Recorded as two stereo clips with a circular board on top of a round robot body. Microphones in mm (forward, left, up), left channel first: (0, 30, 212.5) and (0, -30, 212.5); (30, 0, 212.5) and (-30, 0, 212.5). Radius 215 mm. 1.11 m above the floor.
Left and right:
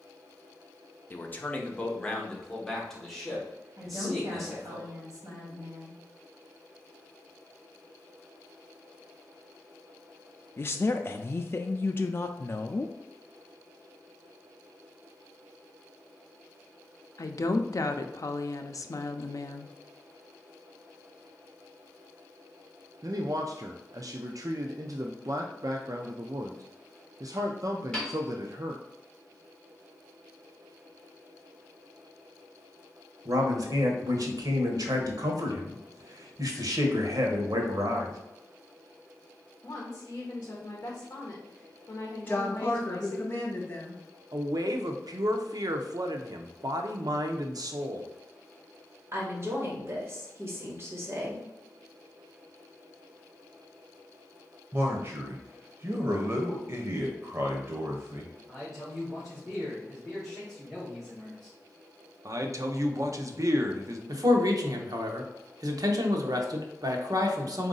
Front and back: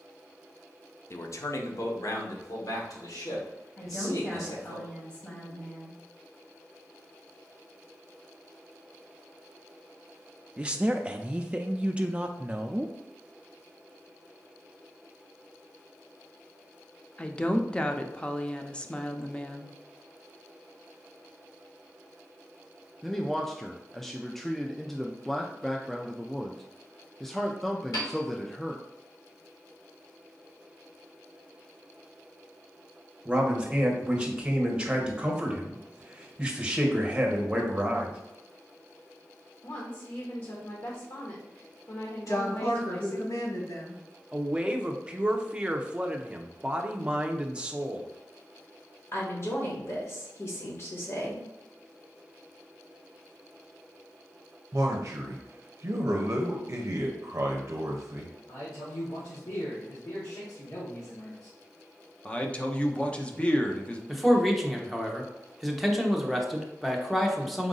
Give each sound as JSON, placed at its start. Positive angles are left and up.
{"t": 1.1, "sound": "a man speaking", "azimuth_deg": 40, "distance_m": 0.8}
{"t": 3.8, "sound": "a woman speaking", "azimuth_deg": -60, "distance_m": 1.6}
{"t": 10.6, "sound": "a man speaking", "azimuth_deg": 120, "distance_m": 0.5}
{"t": 17.2, "sound": "a woman speaking", "azimuth_deg": 70, "distance_m": 0.6}
{"t": 23.0, "sound": "a man speaking", "azimuth_deg": -85, "distance_m": 0.5}
{"t": 27.9, "sound": "a piano", "azimuth_deg": 15, "distance_m": 1.2}
{"t": 33.2, "sound": "a man speaking", "azimuth_deg": -105, "distance_m": 1.0}
{"t": 39.6, "sound": "a woman speaking", "azimuth_deg": 35, "distance_m": 0.8}
{"t": 42.3, "sound": "a woman speaking", "azimuth_deg": 25, "distance_m": 1.5}
{"t": 44.3, "sound": "a woman speaking", "azimuth_deg": -105, "distance_m": 0.5}
{"t": 49.1, "sound": "a woman speaking", "azimuth_deg": -40, "distance_m": 1.7}
{"t": 54.7, "sound": "a man speaking", "azimuth_deg": -140, "distance_m": 0.6}
{"t": 58.5, "sound": "a man speaking", "azimuth_deg": 0, "distance_m": 1.2}
{"t": 62.2, "sound": "a man speaking", "azimuth_deg": -65, "distance_m": 0.8}
{"t": 64.1, "sound": "a man speaking", "azimuth_deg": -90, "distance_m": 0.9}